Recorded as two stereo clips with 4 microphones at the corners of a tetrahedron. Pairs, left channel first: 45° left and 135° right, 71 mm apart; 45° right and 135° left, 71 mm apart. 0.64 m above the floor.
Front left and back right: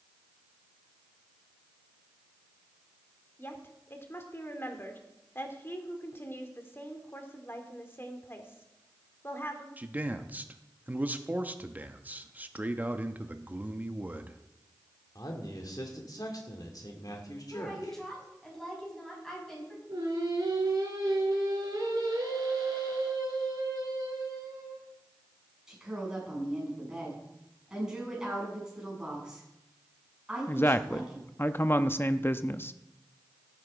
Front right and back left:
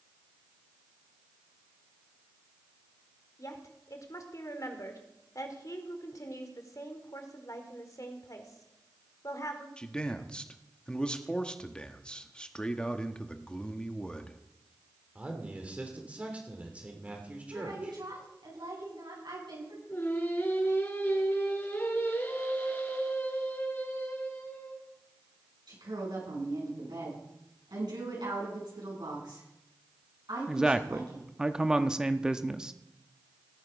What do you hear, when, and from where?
3.4 s a woman speaking: 10° right, 1.8 m
9.8 s a man speaking: 105° right, 0.9 m
15.2 s a man speaking: 65° left, 2 m
17.5 s a woman speaking: 130° left, 6 m
19.9 s singing: 105° right, 3.5 m
25.7 s a woman speaking: 145° left, 5.5 m
30.5 s a woman speaking: 65° left, 0.5 m